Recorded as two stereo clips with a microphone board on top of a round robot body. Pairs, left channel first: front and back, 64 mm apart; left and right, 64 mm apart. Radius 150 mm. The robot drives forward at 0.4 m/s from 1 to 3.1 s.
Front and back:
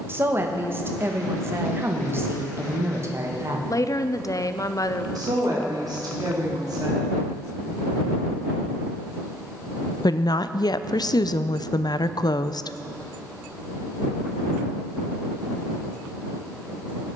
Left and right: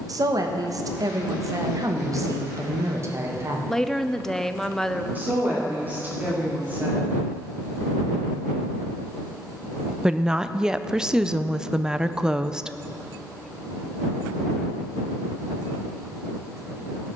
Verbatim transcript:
So at least everyone said. Come receipt of a military fact. Later in the day, my mother was. So at least everyone said. But not yet for Susan was the matter closed.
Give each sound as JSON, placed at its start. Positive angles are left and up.
{"t": 0.1, "sound": "a woman speaking", "azimuth_deg": -125, "distance_m": 1.2}
{"t": 1.6, "sound": "a woman speaking", "azimuth_deg": -120, "distance_m": 1.7}
{"t": 3.7, "sound": "a woman speaking", "azimuth_deg": 10, "distance_m": 0.8}
{"t": 5.2, "sound": "a woman speaking", "azimuth_deg": -155, "distance_m": 3.0}
{"t": 10.0, "sound": "a woman speaking", "azimuth_deg": -10, "distance_m": 0.5}